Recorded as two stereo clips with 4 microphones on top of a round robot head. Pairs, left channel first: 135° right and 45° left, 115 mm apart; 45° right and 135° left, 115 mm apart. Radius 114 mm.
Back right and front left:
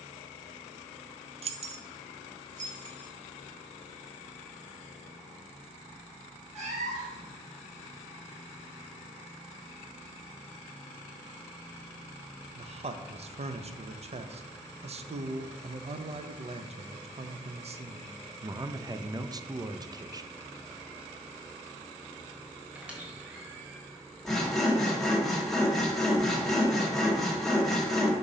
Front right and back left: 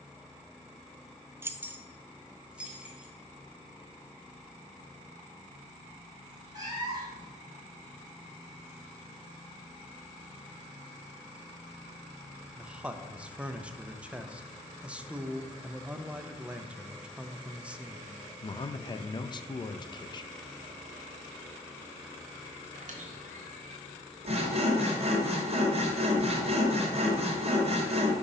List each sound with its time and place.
1.4 s keys jangling: 65° left, 0.5 m; by 3.1 s 55° left, 1.4 m
6.5 s a cat meowing: 75° left, 1.7 m
12.6 s a man speaking: 55° left, 0.6 m
18.4 s a man speaking: 5° right, 0.5 m
22.8 s a squeak: 125° left, 1.0 m
24.2 s sawing: 135° left, 1.3 m